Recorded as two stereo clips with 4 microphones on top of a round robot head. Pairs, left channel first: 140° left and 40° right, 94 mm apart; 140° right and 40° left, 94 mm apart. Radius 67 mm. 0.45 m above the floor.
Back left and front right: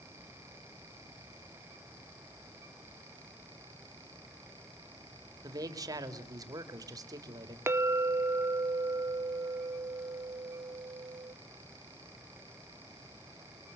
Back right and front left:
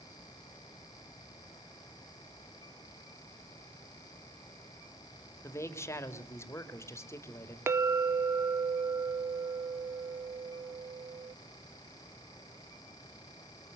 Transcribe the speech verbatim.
The vague shadows of these workers gesticulated.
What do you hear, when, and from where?
5.4 s a man speaking: 85° right, 2.5 m
7.7 s a clink: 5° right, 0.7 m